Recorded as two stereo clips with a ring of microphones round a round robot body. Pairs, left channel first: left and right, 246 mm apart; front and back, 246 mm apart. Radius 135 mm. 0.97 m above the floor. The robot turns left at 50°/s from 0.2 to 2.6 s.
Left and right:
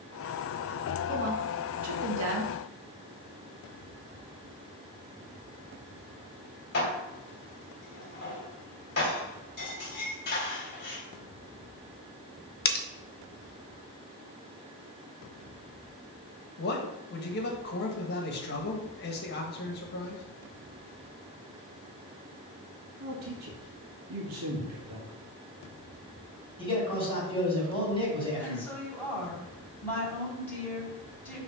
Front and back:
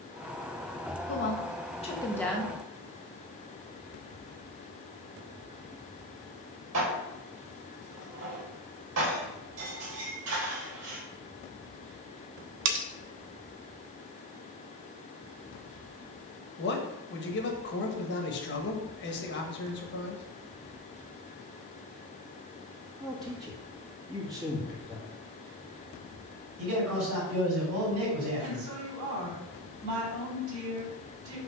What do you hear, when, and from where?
1.1 s a woman speaking: 25° right, 1.3 m; by 2.5 s 100° right, 1.3 m
6.7 s dishes clattering: 140° left, 2.5 m
12.7 s cutlery clinking: 145° left, 0.6 m
16.6 s a man speaking: 45° left, 1.2 m
23.0 s a man speaking: 90° right, 1.7 m
26.6 s a man speaking: 160° left, 3.5 m
28.4 s a woman speaking: 175° left, 3.5 m